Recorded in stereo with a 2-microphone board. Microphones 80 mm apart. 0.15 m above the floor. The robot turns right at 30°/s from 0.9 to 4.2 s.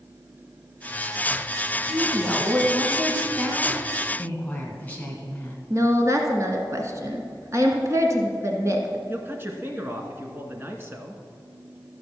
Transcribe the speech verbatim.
No, it won't taste bad, inquired the Shaggy Man. No, that's another question. I am prepared to admit. You'll cut your finger off if you hold the knife so.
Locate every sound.
1.9 s a woman speaking: 10° left (ahead or behind), 1.6 m; by 5.5 s 20° left (ahead or behind), 1.6 m
5.7 s a woman speaking: 40° right (ahead or behind), 1.3 m
9.1 s a man speaking: 30° right (ahead or behind), 1.3 m